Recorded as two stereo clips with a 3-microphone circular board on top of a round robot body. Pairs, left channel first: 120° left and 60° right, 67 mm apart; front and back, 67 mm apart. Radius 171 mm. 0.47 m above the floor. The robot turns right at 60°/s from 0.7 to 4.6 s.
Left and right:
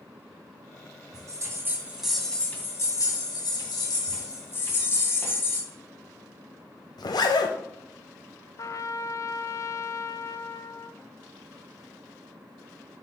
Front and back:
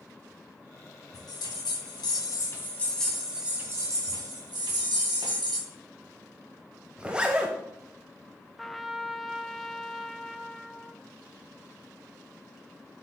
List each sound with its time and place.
1.1 s a bell: 30° right, 2.0 m; by 5.6 s straight behind, 2.0 m
7.0 s a zipper: 105° left, 0.9 m
8.6 s a trumpet: 90° left, 0.7 m